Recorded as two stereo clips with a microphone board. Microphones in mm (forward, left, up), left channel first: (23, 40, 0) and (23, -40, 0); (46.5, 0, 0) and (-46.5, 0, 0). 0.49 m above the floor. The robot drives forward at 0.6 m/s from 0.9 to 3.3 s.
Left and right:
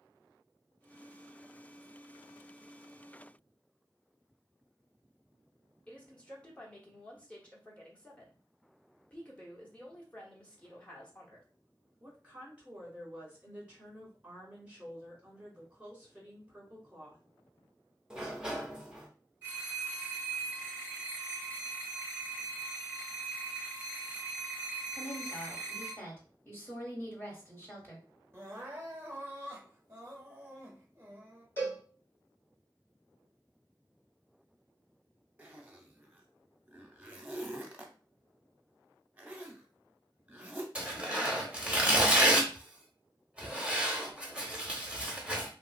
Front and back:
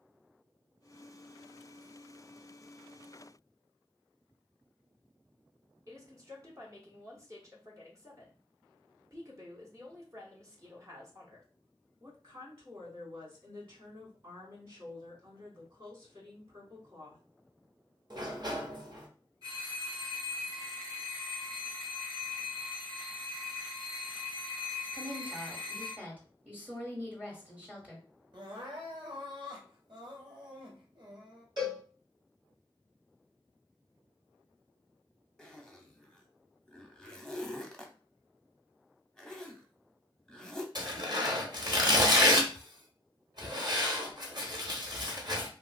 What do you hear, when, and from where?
5.9 s a woman speaking: 155° left, 1.0 m
12.0 s a woman speaking: 160° right, 2 m
18.1 s a sliding door: 165° right, 0.6 m
19.4 s a phone ringing: 155° right, 2 m
24.9 s a woman speaking: 120° left, 1.4 m
28.3 s crying: 150° right, 0.8 m
31.6 s a cowbell: 150° left, 2 m
35.4 s a zipper: 70° right, 0.6 m
40.8 s tearing paper: 165° right, 0.7 m